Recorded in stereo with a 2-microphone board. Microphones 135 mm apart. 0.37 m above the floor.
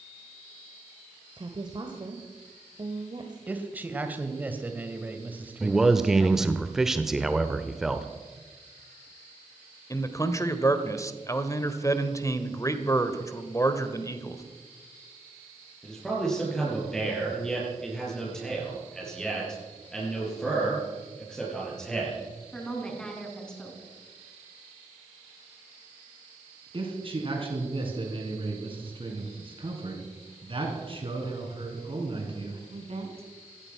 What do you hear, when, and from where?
1.4 s a woman speaking: 35° right (ahead or behind), 1.6 m
3.5 s a man speaking: 15° right (ahead or behind), 1.7 m
5.6 s a man speaking: 5° right (ahead or behind), 0.8 m
9.9 s a man speaking: 25° left (ahead or behind), 1.3 m
15.8 s a man speaking: 5° left (ahead or behind), 7.5 m
22.5 s a woman speaking: 5° left (ahead or behind), 4 m
26.7 s a man speaking: 40° right (ahead or behind), 4 m
32.7 s a woman speaking: 50° right (ahead or behind), 3.5 m